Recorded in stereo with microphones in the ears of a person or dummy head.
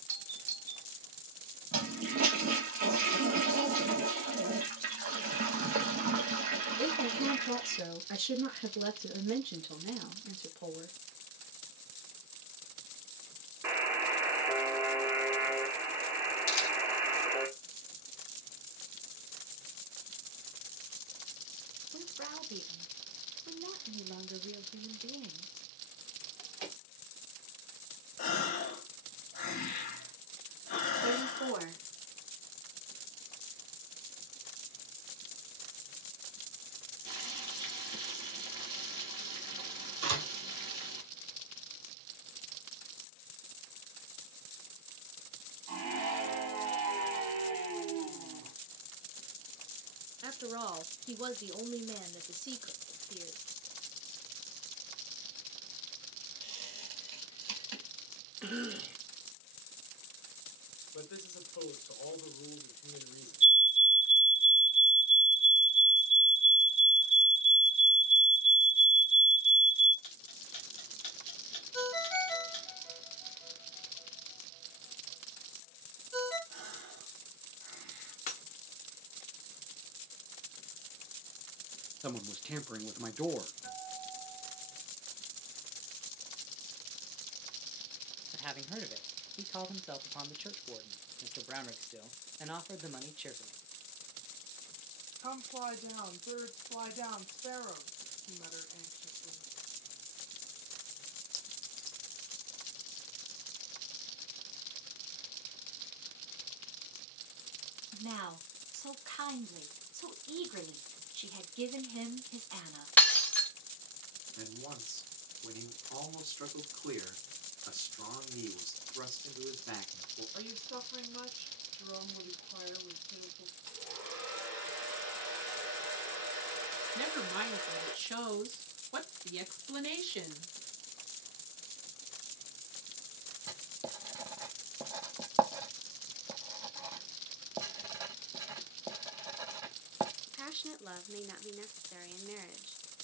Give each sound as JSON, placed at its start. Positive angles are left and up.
{"t": 0.1, "sound": "a doorbell", "side_deg": -10, "distance_m": 1.8}
{"t": 1.7, "sound": "a toilet flushing", "side_deg": -45, "distance_m": 1.2}
{"t": 6.8, "sound": "a woman speaking", "side_deg": -70, "distance_m": 1.8}
{"t": 13.6, "sound": "a buzzer", "side_deg": -15, "distance_m": 2.0}
{"t": 16.5, "sound": "a camera shutter", "side_deg": 80, "distance_m": 1.3}
{"t": 21.9, "sound": "a woman speaking", "side_deg": -60, "distance_m": 1.0}
{"t": 26.2, "sound": "a drawer", "side_deg": -50, "distance_m": 1.9}
{"t": 28.2, "sound": "a gasp", "side_deg": 50, "distance_m": 0.7}
{"t": 31.0, "sound": "a woman speaking", "side_deg": -90, "distance_m": 2.0}
{"t": 37.0, "sound": "boiling", "side_deg": -25, "distance_m": 2.5}
{"t": 40.0, "sound": "a door slam", "side_deg": -75, "distance_m": 3.0}
{"t": 45.7, "sound": "a scream", "side_deg": -70, "distance_m": 2.5}
{"t": 50.2, "sound": "a woman speaking", "side_deg": -20, "distance_m": 0.6}
{"t": 56.4, "sound": "a squeak", "side_deg": -65, "distance_m": 1.8}
{"t": 58.4, "sound": "a cough", "side_deg": -5, "distance_m": 1.8}
{"t": 60.9, "sound": "a man speaking", "side_deg": 80, "distance_m": 1.4}
{"t": 63.4, "sound": "a fire alarm", "side_deg": -35, "distance_m": 2.5}
{"t": 70.0, "sound": "ticking", "side_deg": 40, "distance_m": 1.2}
{"t": 71.7, "sound": "a ringtone", "side_deg": 5, "distance_m": 1.5}
{"t": 76.5, "sound": "a gasp", "side_deg": -70, "distance_m": 1.8}
{"t": 78.3, "sound": "breaking glass", "side_deg": 45, "distance_m": 1.4}
{"t": 82.0, "sound": "a man speaking", "side_deg": 0, "distance_m": 0.7}
{"t": 83.6, "sound": "a guitar", "side_deg": -75, "distance_m": 3.0}
{"t": 88.3, "sound": "a man speaking", "side_deg": 0, "distance_m": 0.7}
{"t": 95.2, "sound": "a woman speaking", "side_deg": -35, "distance_m": 1.7}
{"t": 101.3, "sound": "a clink", "side_deg": 70, "distance_m": 0.7}
{"t": 107.9, "sound": "a woman speaking", "side_deg": -75, "distance_m": 1.8}
{"t": 113.0, "sound": "breaking glass", "side_deg": 10, "distance_m": 0.7}
{"t": 114.3, "sound": "a man speaking", "side_deg": -80, "distance_m": 2.5}
{"t": 120.3, "sound": "a woman speaking", "side_deg": -75, "distance_m": 2.5}
{"t": 123.7, "sound": "a hair dryer", "side_deg": -10, "distance_m": 2.0}
{"t": 127.0, "sound": "a woman speaking", "side_deg": -70, "distance_m": 1.4}
{"t": 133.5, "sound": "writing", "side_deg": -15, "distance_m": 0.6}
{"t": 140.3, "sound": "a woman speaking", "side_deg": -5, "distance_m": 0.6}